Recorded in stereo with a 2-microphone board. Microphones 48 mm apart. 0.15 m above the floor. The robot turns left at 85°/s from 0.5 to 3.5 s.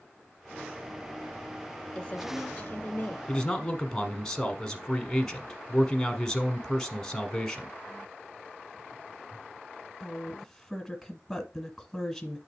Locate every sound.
1.9 s a woman speaking: 155° left, 1.7 m; by 3.2 s 50° left, 1.7 m
3.3 s a man speaking: 20° left (ahead or behind), 1.2 m; by 7.7 s 10° left (ahead or behind), 1.2 m
10.0 s a woman speaking: centre (ahead or behind), 1.4 m